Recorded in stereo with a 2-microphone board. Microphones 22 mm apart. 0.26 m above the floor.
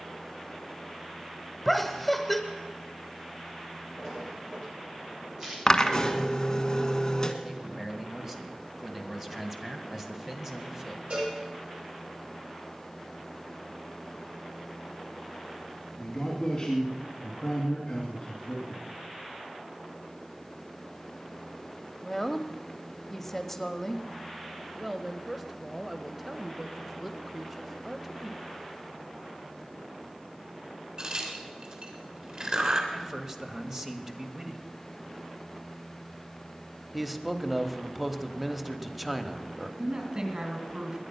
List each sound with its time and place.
1.6 s laughter: 5° left (ahead or behind), 1.5 m
4.0 s a splash: 25° right (ahead or behind), 7 m
5.7 s a drill: 30° left (ahead or behind), 1.4 m
7.4 s a man speaking: 10° right (ahead or behind), 2.0 m
11.1 s a cowbell: 70° right (ahead or behind), 9.5 m
16.0 s a man speaking: 30° left (ahead or behind), 2.5 m
22.0 s a woman speaking: 10° left (ahead or behind), 1.0 m
24.8 s a woman speaking: 5° right (ahead or behind), 1.0 m
31.0 s a crack: 45° right (ahead or behind), 3 m
32.9 s a man speaking: 20° right (ahead or behind), 1.3 m
36.9 s a man speaking: 5° right (ahead or behind), 1.1 m
39.8 s a woman speaking: 40° right (ahead or behind), 3.5 m